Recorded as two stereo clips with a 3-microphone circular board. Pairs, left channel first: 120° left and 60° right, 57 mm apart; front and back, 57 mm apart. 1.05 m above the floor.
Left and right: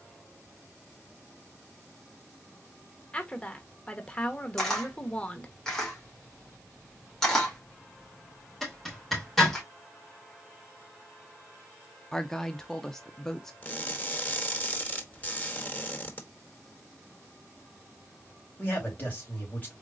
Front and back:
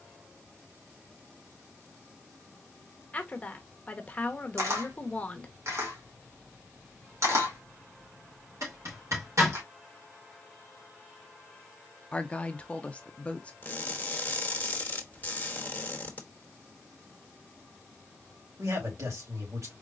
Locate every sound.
3.1 s a woman speaking: 60° left, 1.0 m
4.6 s a camera shutter: 160° right, 2.5 m
8.6 s a zipper: 155° right, 2.5 m
12.1 s a woman speaking: 50° left, 0.6 m
13.6 s crushing: 60° left, 0.9 m
18.6 s a man speaking: 175° left, 2.5 m